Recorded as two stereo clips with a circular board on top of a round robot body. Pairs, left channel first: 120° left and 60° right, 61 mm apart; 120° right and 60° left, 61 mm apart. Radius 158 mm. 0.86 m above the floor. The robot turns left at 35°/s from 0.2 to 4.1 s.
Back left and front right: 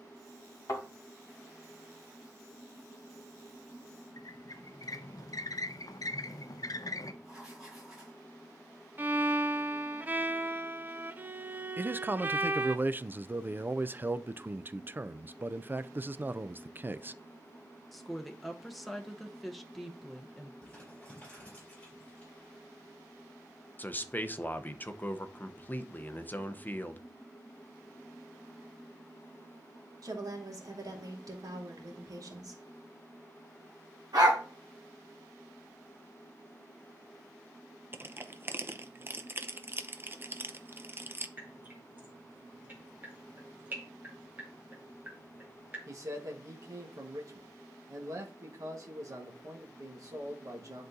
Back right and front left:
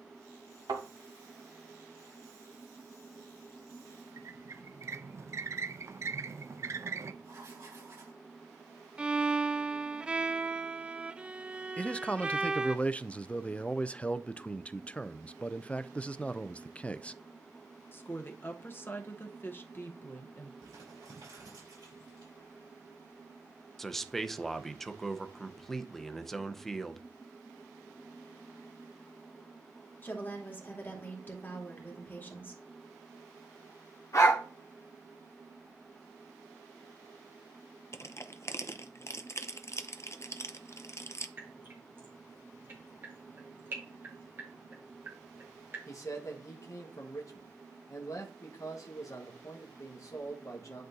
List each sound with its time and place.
0.7 s a thud: 80° left, 2 m; by 0.8 s 75° left, 2 m
4.2 s a squeak: 100° left, 0.6 m
7.2 s writing: 20° left, 4 m
9.0 s a violin: 10° right, 0.8 m
11.8 s a man speaking: 70° right, 0.5 m
17.9 s a woman speaking: 150° right, 0.9 m
20.6 s crumpling: 45° left, 4.5 m
23.8 s a man speaking: 155° left, 0.8 m
30.0 s a woman speaking: 65° right, 2.5 m
34.1 s a dog barking: 80° right, 1.2 m
37.9 s crushing: 100° right, 0.8 m
41.4 s dripping: 5° left, 1.6 m
45.9 s a man speaking: 90° right, 1.3 m